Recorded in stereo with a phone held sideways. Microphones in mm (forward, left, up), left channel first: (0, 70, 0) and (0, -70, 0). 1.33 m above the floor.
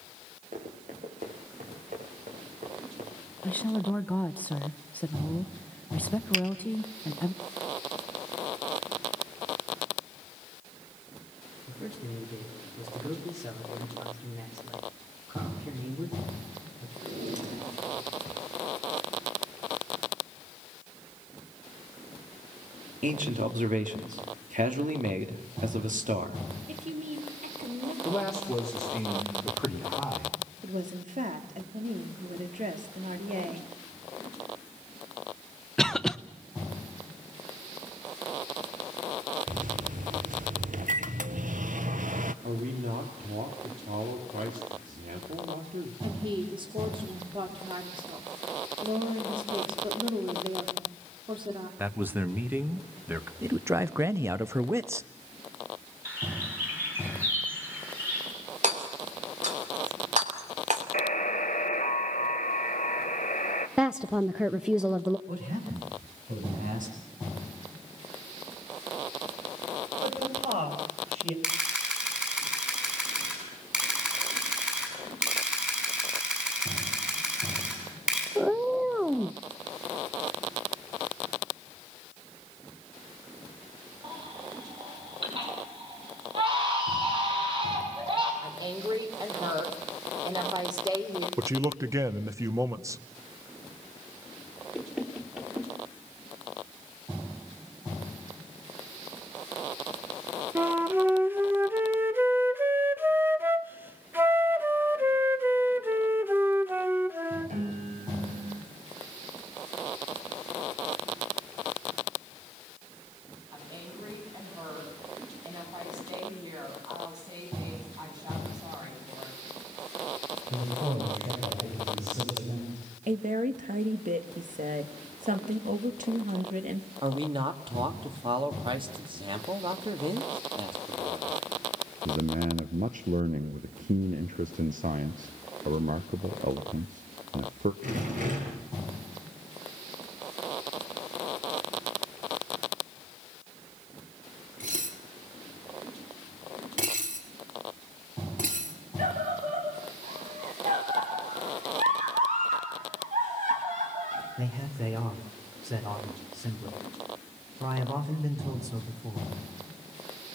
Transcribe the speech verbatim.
I shall adore God, sir, said Raoul. Respect royalty and ev- The first thing we did was to go to the cellar where the Johnson Mass lay. Carl carrying with him. Ancient observations, casually made as of a star. If you mean economic. The last was esteemed pretty high. It was in fact Eponine who had addressed Thénardier. Are we not taught to follow Christ's example, Doctor? And he, his fortune, thought to hide himself, lowering his face, but little was there. For said I. That was their meeting. Their. It would drive Granny out of her wits. Fast upon the curt refusal of the. What happened? Philip asked. Papa, she. But she looked again in a few moments. A very tidy bit, he said. Something over two hundred and... Are we not taught to follow Christ's example, Doctor Vince? Asked the boy. He was a man of much learning with a keen interest in science, a remarkable eloquence, and a fertile... Mayhap they are, said Otto simply, for I have often been told so before.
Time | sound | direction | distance
0.5 | running footsteps | 75° right (ahead or behind) | 6 m
3.4 | a woman speaking | 10° left (ahead or behind) | 1.4 m
6.3 | a finger snap | 65° right (ahead or behind) | 1.9 m
11.7 | a man speaking | 25° right (ahead or behind) | 4 m
17.0 | a drawer | 75° right (ahead or behind) | 7 m
23.0 | a man speaking | 75° right (ahead or behind) | 2.5 m
26.7 | a woman speaking | 70° right (ahead or behind) | 3.5 m
28.1 | a man speaking | centre (ahead or behind) | 3.5 m
30.6 | a woman speaking | 70° right (ahead or behind) | 2.5 m
35.8 | a cough | 5° left (ahead or behind) | 1.0 m
39.5 | a microwave | 80° right | 0.8 m
42.4 | a man speaking | 85° right | 3 m
46.0 | a woman speaking | 40° right (ahead or behind) | 3 m
51.8 | a man speaking | 15° right (ahead or behind) | 1.6 m
53.4 | a man speaking | 20° right (ahead or behind) | 0.7 m
56.0 | a bird | 15° right (ahead or behind) | 8 m
58.6 | hammering | 65° right (ahead or behind) | 3 m
60.9 | a buzzer | 70° left (ahead or behind) | 1.5 m
63.8 | a woman speaking | 5° right (ahead or behind) | 0.7 m
65.3 | a man speaking | 80° right | 9 m
70.0 | a woman speaking | 55° right (ahead or behind) | 6.5 m
71.4 | a camera shutter | 5° right (ahead or behind) | 8.5 m
78.3 | a cat meowing | 5° right (ahead or behind) | 0.5 m
84.0 | a baby crying | 40° right (ahead or behind) | 8 m
88.4 | a woman speaking | 30° right (ahead or behind) | 4 m
91.4 | a man speaking | 25° right (ahead or behind) | 1.1 m
94.8 | knocking | 5° right (ahead or behind) | 3.5 m
100.5 | a flute | 15° right (ahead or behind) | 0.8 m
107.5 | a piano | 75° right (ahead or behind) | 9.5 m
113.5 | a woman speaking | 30° right (ahead or behind) | 10 m
120.5 | a woman speaking | 60° right (ahead or behind) | 9 m
123.1 | a woman speaking | 75° right (ahead or behind) | 2.0 m
127.0 | a man speaking | 40° right (ahead or behind) | 2 m
132.1 | a man speaking | 75° right (ahead or behind) | 0.8 m
137.8 | a rattle | 80° right | 7 m
144.6 | dishes clattering | 75° right (ahead or behind) | 2.0 m
149.0 | a scream | 70° right (ahead or behind) | 3.5 m
154.4 | a man speaking | 25° right (ahead or behind) | 3.5 m